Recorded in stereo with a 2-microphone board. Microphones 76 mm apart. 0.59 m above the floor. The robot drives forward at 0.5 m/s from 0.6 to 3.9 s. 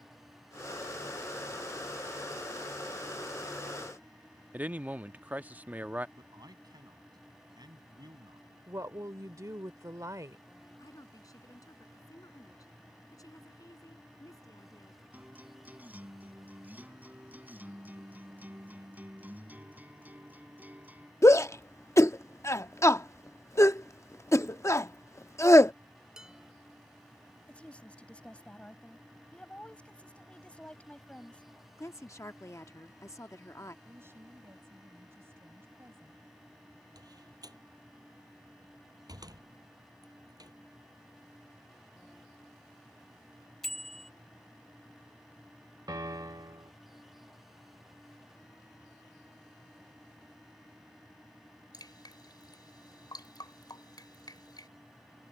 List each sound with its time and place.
4.5 s a man speaking: 20° right (ahead or behind)
6.2 s a man speaking: 60° right (ahead or behind)
8.7 s a woman speaking: 45° right (ahead or behind)
10.8 s a woman speaking: 50° left (ahead or behind)
15.1 s a guitar: 25° right (ahead or behind)
21.2 s a shout: 40° left (ahead or behind)
26.2 s dishes clattering: 10° right (ahead or behind)
27.5 s a woman speaking: 15° left (ahead or behind)
31.8 s a woman speaking: 40° left (ahead or behind)
33.9 s a woman speaking: 30° right (ahead or behind)
37.0 s a door slam: 55° right (ahead or behind)
43.6 s a bicycle bell: 5° left (ahead or behind)
45.9 s a piano: 55° right (ahead or behind)
51.7 s dripping: 65° left (ahead or behind)